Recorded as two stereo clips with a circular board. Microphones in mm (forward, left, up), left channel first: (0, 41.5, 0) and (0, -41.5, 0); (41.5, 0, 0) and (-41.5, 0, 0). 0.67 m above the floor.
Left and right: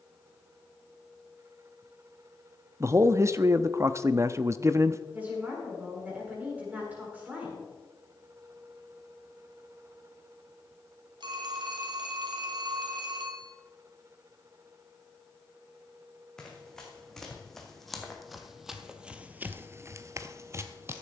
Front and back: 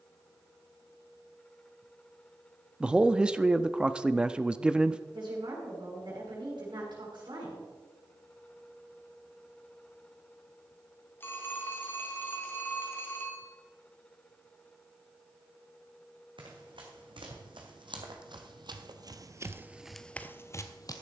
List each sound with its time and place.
2.8 s a man speaking: 110° right, 0.6 m
5.1 s a woman speaking: 160° right, 7.5 m
11.2 s a phone ringing: 65° right, 3 m
16.4 s running footsteps: 170° left, 3.5 m; by 21.0 s 35° right, 1.4 m